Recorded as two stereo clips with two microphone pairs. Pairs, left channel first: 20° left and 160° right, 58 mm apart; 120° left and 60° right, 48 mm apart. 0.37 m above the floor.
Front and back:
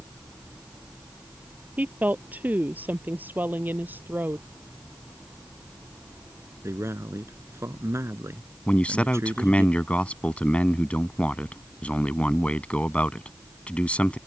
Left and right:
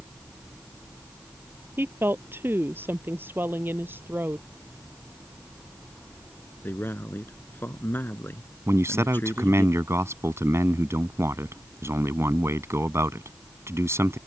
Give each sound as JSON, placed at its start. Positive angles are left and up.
{"t": 1.8, "sound": "a woman speaking", "azimuth_deg": -100}
{"t": 6.6, "sound": "a man speaking", "azimuth_deg": 160}
{"t": 8.7, "sound": "a man speaking", "azimuth_deg": -50}